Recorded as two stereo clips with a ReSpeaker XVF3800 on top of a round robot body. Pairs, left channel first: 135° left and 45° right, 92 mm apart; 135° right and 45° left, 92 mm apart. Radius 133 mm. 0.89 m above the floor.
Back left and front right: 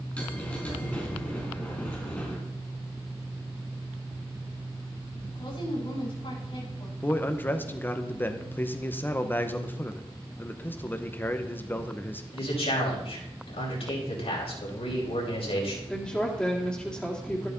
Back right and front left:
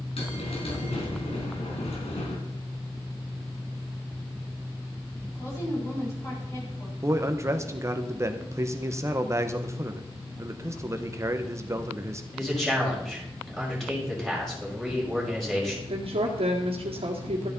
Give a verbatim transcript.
Causing the woman's heart to peg for. The boy undressed and got into bed, placing his saddlebags on the foot of it, and the pistol that he carried in his belt under his... It is a challenge to undertake the task of reorganization. In short then, Mistress Housekeeper,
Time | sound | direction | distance
0.2 | a bell | 150° right | 4 m
5.3 | a woman speaking | 165° left | 6.5 m
7.0 | a man speaking | 80° left | 1.1 m
12.3 | a man speaking | 140° left | 5.5 m
15.9 | a woman speaking | 50° left | 2 m